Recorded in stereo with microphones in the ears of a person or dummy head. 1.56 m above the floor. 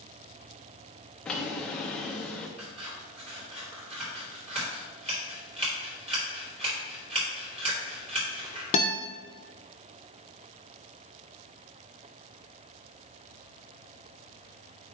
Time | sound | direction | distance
1.2 | a drawer | 5° left (ahead or behind) | 0.8 m
2.6 | scissors | 35° right (ahead or behind) | 3 m
8.7 | a guitar | 30° left (ahead or behind) | 0.9 m